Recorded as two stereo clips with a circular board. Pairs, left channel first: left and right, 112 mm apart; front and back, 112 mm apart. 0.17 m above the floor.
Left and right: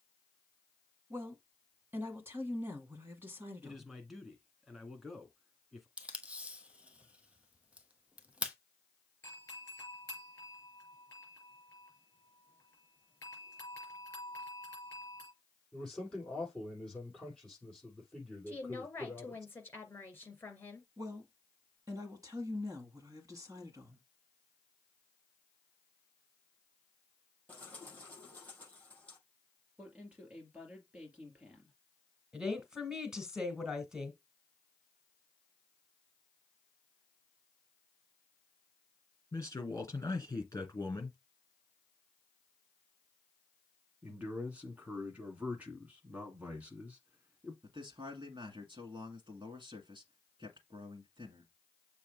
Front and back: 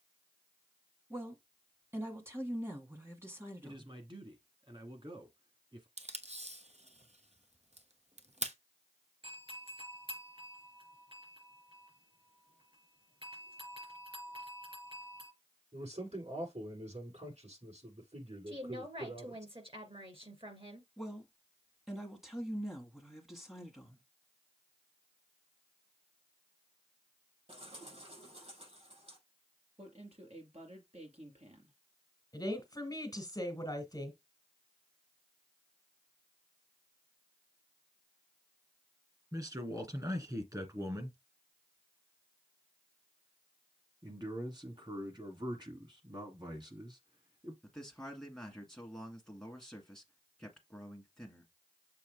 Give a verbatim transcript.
Well, and I will tell you now what I have decided on. It is my duty, and I will go. If... There was something awful in his unconsciousness of the figure that She had no right to win such admiration from him. Well, and I will tell you now what I have decided on. Put into a buttered baking pan. It ain't for me to say what I think. Mister Walton, I hate that woman. Endurance and courage are virtues, not vices. But this hardly mattered so long as the lower surface kept growing thinner.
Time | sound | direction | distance
1.1 | a woman speaking | 140° right | 1.8 m
3.6 | a man speaking | 175° right | 1.6 m
6.0 | tape being pulled | 170° right | 1.0 m
9.2 | a doorbell | 155° left | 5 m
15.7 | a man speaking | 175° left | 5.5 m
18.5 | a woman speaking | 160° left | 2.5 m
21.0 | a woman speaking | 95° right | 1.8 m
27.5 | a bird | 165° left | 5 m
29.8 | a woman speaking | 170° right | 3 m
32.3 | a woman speaking | 10° right | 1.9 m
39.3 | a man speaking | 140° left | 2.5 m
44.0 | a man speaking | 160° right | 2 m
47.6 | a man speaking | 85° right | 1.5 m